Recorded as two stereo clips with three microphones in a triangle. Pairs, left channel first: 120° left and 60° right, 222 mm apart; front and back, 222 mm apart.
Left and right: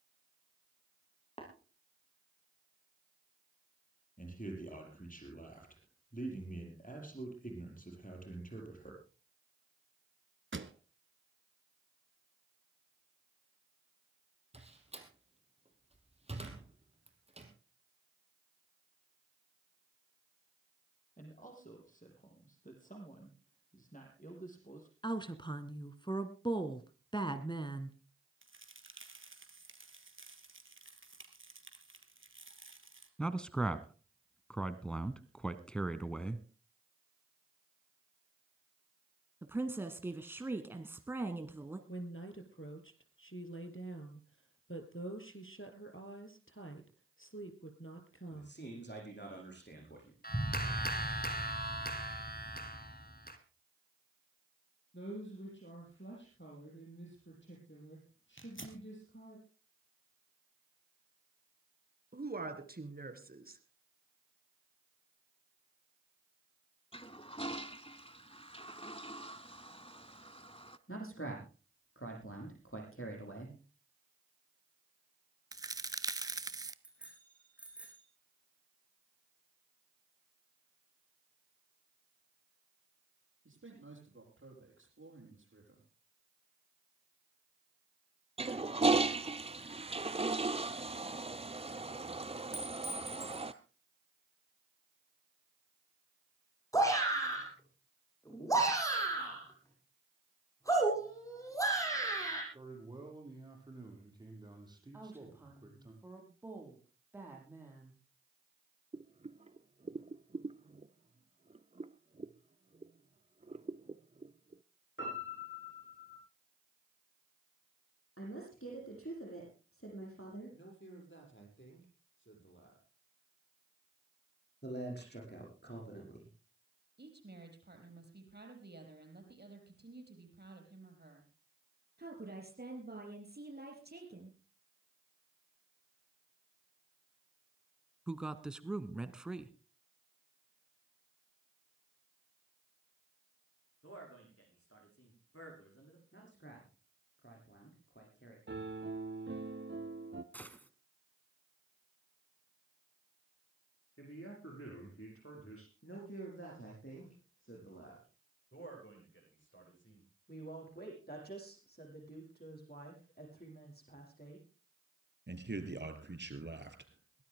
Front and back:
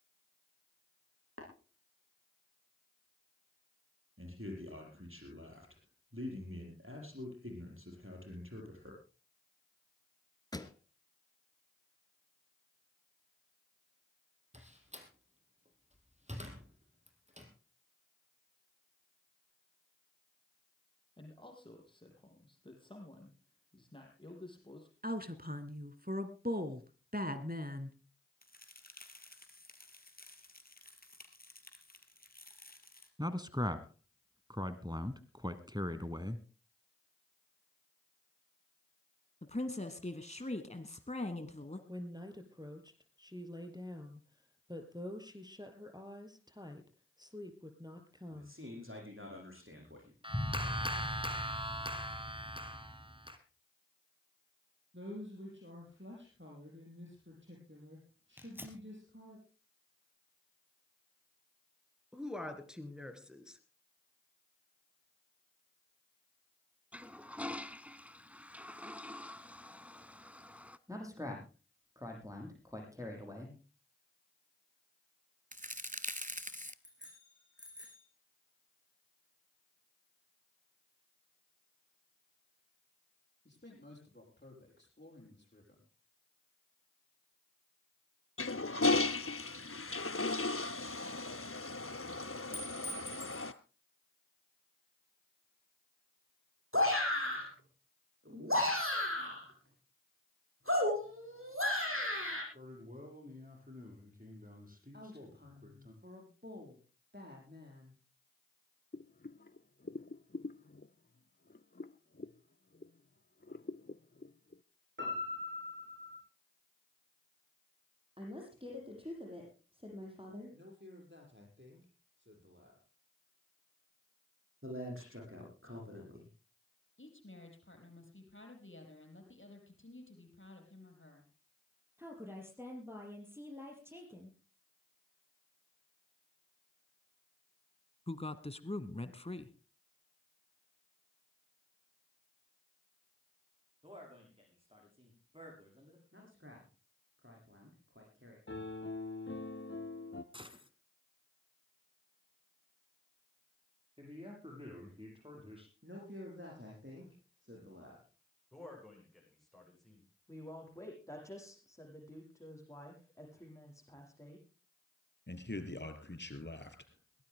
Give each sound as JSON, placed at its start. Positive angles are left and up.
{"t": 1.4, "sound": "tapping", "azimuth_deg": -175, "distance_m": 7.0}
{"t": 4.2, "sound": "a man speaking", "azimuth_deg": 170, "distance_m": 5.0}
{"t": 10.5, "sound": "a pop", "azimuth_deg": -70, "distance_m": 1.1}
{"t": 14.5, "sound": "a door slam", "azimuth_deg": -125, "distance_m": 3.0}
{"t": 21.2, "sound": "a man speaking", "azimuth_deg": 65, "distance_m": 4.5}
{"t": 25.0, "sound": "a woman speaking", "azimuth_deg": 180, "distance_m": 1.6}
{"t": 28.4, "sound": "a crack", "azimuth_deg": -45, "distance_m": 2.5}
{"t": 33.2, "sound": "a man speaking", "azimuth_deg": -165, "distance_m": 1.0}
{"t": 39.4, "sound": "a woman speaking", "azimuth_deg": 10, "distance_m": 1.2}
{"t": 41.9, "sound": "a woman speaking", "azimuth_deg": 110, "distance_m": 2.5}
{"t": 48.3, "sound": "a man speaking", "azimuth_deg": 160, "distance_m": 7.5}
{"t": 50.2, "sound": "a clap", "azimuth_deg": 125, "distance_m": 1.7}
{"t": 54.9, "sound": "a woman speaking", "azimuth_deg": 150, "distance_m": 5.5}
{"t": 58.4, "sound": "tearing paper", "azimuth_deg": 100, "distance_m": 3.0}
{"t": 62.1, "sound": "a woman speaking", "azimuth_deg": -95, "distance_m": 2.5}
{"t": 66.9, "sound": "a toilet flushing", "azimuth_deg": 105, "distance_m": 0.7}
{"t": 70.9, "sound": "a man speaking", "azimuth_deg": 105, "distance_m": 6.0}
{"t": 75.5, "sound": "a crack", "azimuth_deg": -135, "distance_m": 0.7}
{"t": 76.8, "sound": "a bicycle bell", "azimuth_deg": -145, "distance_m": 7.0}
{"t": 83.5, "sound": "a man speaking", "azimuth_deg": -45, "distance_m": 6.5}
{"t": 88.4, "sound": "a toilet flushing", "azimuth_deg": 0, "distance_m": 0.9}
{"t": 92.5, "sound": "a clink", "azimuth_deg": 130, "distance_m": 5.0}
{"t": 96.7, "sound": "a shout", "azimuth_deg": -165, "distance_m": 7.5}
{"t": 102.5, "sound": "a man speaking", "azimuth_deg": -130, "distance_m": 6.5}
{"t": 104.9, "sound": "a woman speaking", "azimuth_deg": -140, "distance_m": 6.0}
{"t": 108.9, "sound": "boiling", "azimuth_deg": -15, "distance_m": 0.5}
{"t": 115.0, "sound": "a piano", "azimuth_deg": 145, "distance_m": 9.5}
{"t": 118.2, "sound": "a woman speaking", "azimuth_deg": 115, "distance_m": 6.5}
{"t": 120.5, "sound": "a man speaking", "azimuth_deg": 150, "distance_m": 6.0}
{"t": 124.6, "sound": "a man speaking", "azimuth_deg": 160, "distance_m": 7.5}
{"t": 127.0, "sound": "a woman speaking", "azimuth_deg": -20, "distance_m": 5.0}
{"t": 132.0, "sound": "a woman speaking", "azimuth_deg": -100, "distance_m": 4.0}
{"t": 138.1, "sound": "a woman speaking", "azimuth_deg": 25, "distance_m": 1.1}
{"t": 143.8, "sound": "a man speaking", "azimuth_deg": 115, "distance_m": 8.0}
{"t": 146.1, "sound": "a man speaking", "azimuth_deg": 155, "distance_m": 8.0}
{"t": 148.5, "sound": "a piano", "azimuth_deg": -30, "distance_m": 1.0}
{"t": 150.3, "sound": "a gunshot", "azimuth_deg": -170, "distance_m": 1.4}
{"t": 154.0, "sound": "a man speaking", "azimuth_deg": 115, "distance_m": 6.0}
{"t": 155.8, "sound": "a man speaking", "azimuth_deg": 150, "distance_m": 6.5}
{"t": 158.5, "sound": "a man speaking", "azimuth_deg": 90, "distance_m": 10.0}
{"t": 160.3, "sound": "a woman speaking", "azimuth_deg": 75, "distance_m": 7.0}
{"t": 165.3, "sound": "a man speaking", "azimuth_deg": -30, "distance_m": 2.5}